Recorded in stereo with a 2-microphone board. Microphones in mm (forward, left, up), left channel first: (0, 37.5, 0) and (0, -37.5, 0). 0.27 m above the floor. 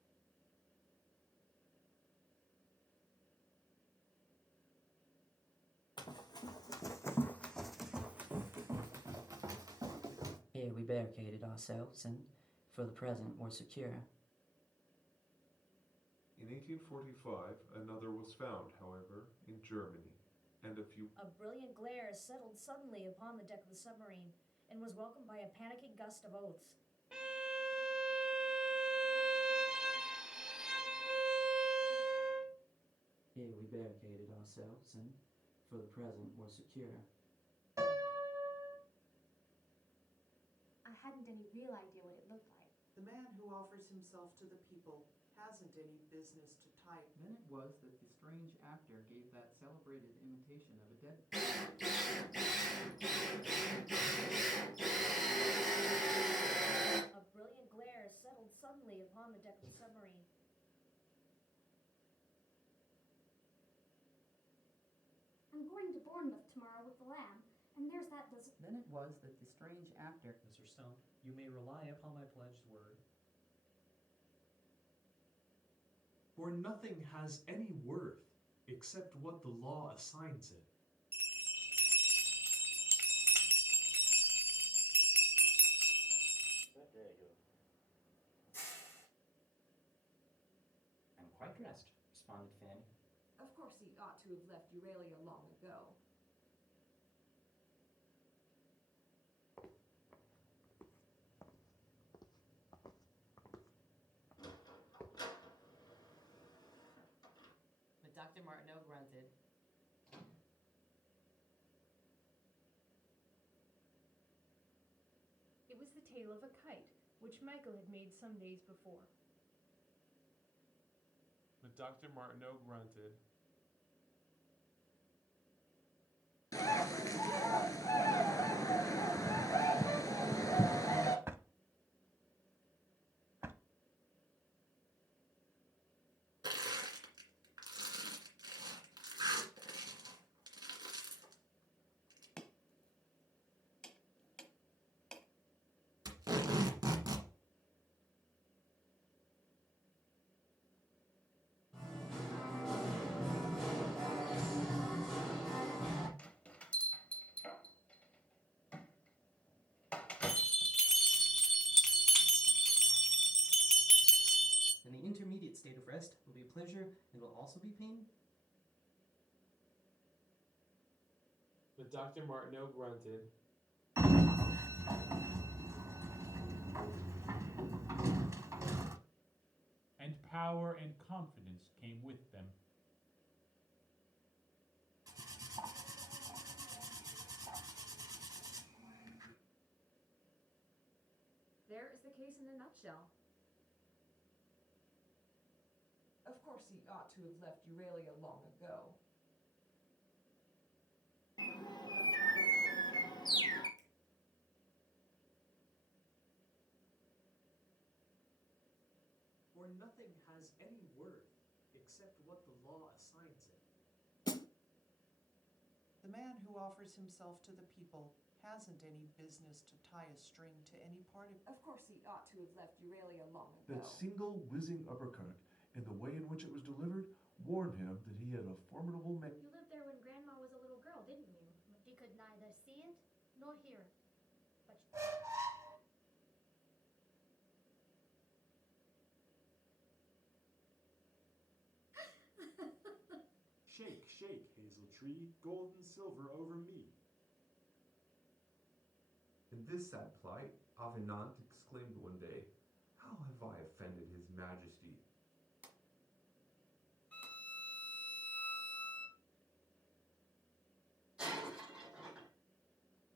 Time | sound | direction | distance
6.0 | running footsteps | 75° left (ahead or behind) | 1.4 m
10.5 | a man speaking | 15° left (ahead or behind) | 0.9 m
16.4 | a man speaking | 20° left (ahead or behind) | 3 m
21.2 | a woman speaking | centre (ahead or behind) | 1.0 m
27.1 | a violin | 10° right (ahead or behind) | 0.6 m
33.4 | a man speaking | 15° right (ahead or behind) | 2 m
37.8 | a piano | 45° right (ahead or behind) | 2 m
40.9 | a woman speaking | 45° left (ahead or behind) | 1.6 m
43.0 | a woman speaking | 35° right (ahead or behind) | 3 m
47.1 | a man speaking | 25° right (ahead or behind) | 2.5 m
51.3 | a drill | centre (ahead or behind) | 3 m
57.1 | a woman speaking | 20° left (ahead or behind) | 1.3 m
59.6 | breathing | 10° left (ahead or behind) | 4 m
65.5 | a woman speaking | 40° left (ahead or behind) | 1.7 m
68.6 | a man speaking | 40° right (ahead or behind) | 1.3 m
70.4 | a man speaking | centre (ahead or behind) | 1.5 m
76.4 | a man speaking | 10° left (ahead or behind) | 2.5 m
81.1 | a bell | 30° right (ahead or behind) | 0.7 m
86.8 | a rattle | 25° left (ahead or behind) | 5 m
91.2 | a man speaking | centre (ahead or behind) | 5 m
93.4 | a woman speaking | 25° right (ahead or behind) | 2.5 m
99.6 | footsteps | 10° left (ahead or behind) | 1.7 m
104.4 | a sliding door | 70° left (ahead or behind) | 2 m
108.0 | a man speaking | 20° right (ahead or behind) | 1.8 m
110.1 | a microwave | 10° left (ahead or behind) | 4.5 m
115.7 | a woman speaking | 30° right (ahead or behind) | 1.0 m
121.6 | a man speaking | 20° right (ahead or behind) | 1.0 m
126.5 | a bird | 50° left (ahead or behind) | 1.2 m
131.3 | a drawer | 35° right (ahead or behind) | 0.6 m
136.4 | crushing | 70° right (ahead or behind) | 2.0 m
142.4 | chopping | 10° left (ahead or behind) | 1.0 m
146.1 | tape being pulled | 65° right (ahead or behind) | 1.9 m
151.7 | singing | centre (ahead or behind) | 5.5 m
156.2 | a bell | 20° left (ahead or behind) | 0.7 m
160.2 | a bell | 5° left (ahead or behind) | 1.3 m
164.8 | a man speaking | 45° left (ahead or behind) | 1.9 m
171.8 | a man speaking | 10° right (ahead or behind) | 5.5 m
174.0 | a sliding door | 45° right (ahead or behind) | 0.8 m
180.0 | a man speaking | 5° right (ahead or behind) | 1.0 m
185.1 | cutlery clinking | 55° right (ahead or behind) | 1.2 m
191.7 | a woman speaking | 20° right (ahead or behind) | 2.5 m
196.2 | a woman speaking | 25° left (ahead or behind) | 1.9 m
201.4 | a bird | 75° left (ahead or behind) | 1.7 m
203.8 | a finger snap | 55° left (ahead or behind) | 3 m
209.5 | a man speaking | 45° left (ahead or behind) | 3 m
214.3 | a snare drum | 65° left (ahead or behind) | 0.5 m
216.0 | a woman speaking | centre (ahead or behind) | 1.2 m
221.5 | a woman speaking | 35° right (ahead or behind) | 1.7 m
223.7 | a man speaking | 15° left (ahead or behind) | 1.6 m
229.4 | a woman speaking | 15° right (ahead or behind) | 3.5 m
231.8 | a woman speaking | 15° right (ahead or behind) | 1.4 m
234.9 | a squeak | 40° right (ahead or behind) | 0.8 m
241.9 | a giggle | 40° right (ahead or behind) | 2 m
243.7 | a man speaking | 40° right (ahead or behind) | 2 m
249.5 | a man speaking | 40° right (ahead or behind) | 3 m
255.6 | a drawer | 25° right (ahead or behind) | 1.5 m
257.1 | a violin | 20° left (ahead or behind) | 0.7 m
261.2 | breaking glass | 10° right (ahead or behind) | 3.5 m